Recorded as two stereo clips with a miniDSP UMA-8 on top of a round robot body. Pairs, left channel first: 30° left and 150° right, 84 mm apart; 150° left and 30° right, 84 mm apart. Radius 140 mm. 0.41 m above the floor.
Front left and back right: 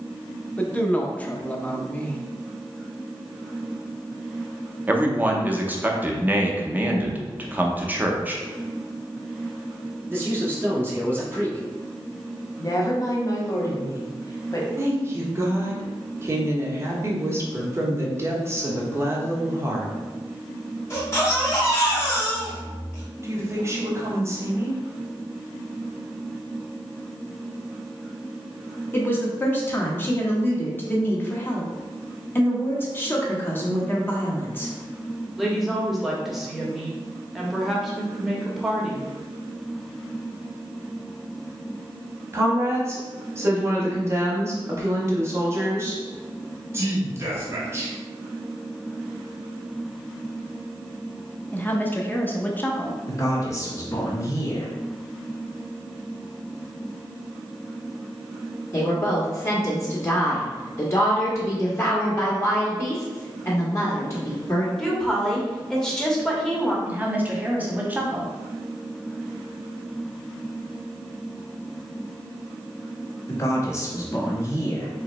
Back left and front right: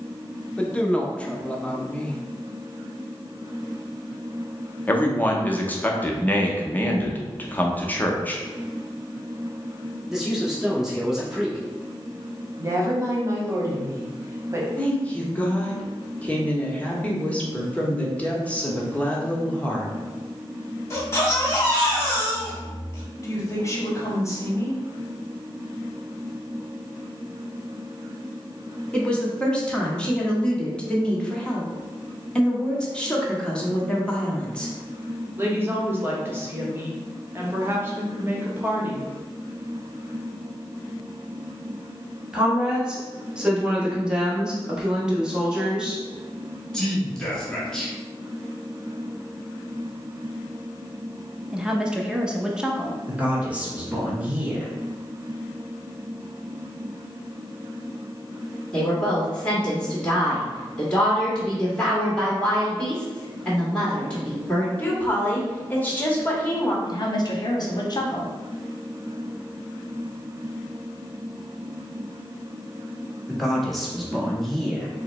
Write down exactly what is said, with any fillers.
But do not trouble about me. Everyone is expected, nay, commanded, to come to church. This use of stones here was a freak. Never mind my lord and me, but thank you, God, came in a happy whisper from the depths of a glad little heart. Do you think she would come and see me? It was the first time she had alluded to the need for help, and the words shook her cousin with their violence. Ladies always like to see a meet, and perhaps we could make a party. Comrades, said one of the condemned, appealing to the soldiers. Team deathmatch. And how Mister Harrison would chuckle. The goddess was born here. They were both sentenced to die. The daughter to be devoured by wild beasts, and the mother to be burned. Do, Polly. It's just what he wanted. And how Mister Harrison would chuckle. The goddess was born here.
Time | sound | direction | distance
0.6 | a man speaking | 85° left | 0.8 m
4.9 | a man speaking | straight behind | 0.9 m
10.1 | a man speaking | 110° right | 1.6 m
12.6 | a woman speaking | 10° left | 1.3 m
14.8 | a woman speaking | 150° right | 1.3 m
20.9 | a baby crying | 90° left | 1.2 m
23.2 | a woman speaking | 175° left | 1.3 m
28.9 | a woman speaking | 80° left | 1.3 m
35.4 | a woman speaking | 65° right | 1.4 m
42.3 | a woman speaking | 105° right | 1.1 m
46.7 | a man speaking | 135° right | 1.2 m
51.5 | a woman speaking | 35° left | 0.9 m
53.1 | a man speaking | 35° left | 1.5 m
58.7 | a woman speaking | 75° left | 1.9 m
64.8 | a woman speaking | 110° left | 1.5 m
66.8 | a woman speaking | 145° left | 1.1 m
73.3 | a man speaking | 60° left | 1.4 m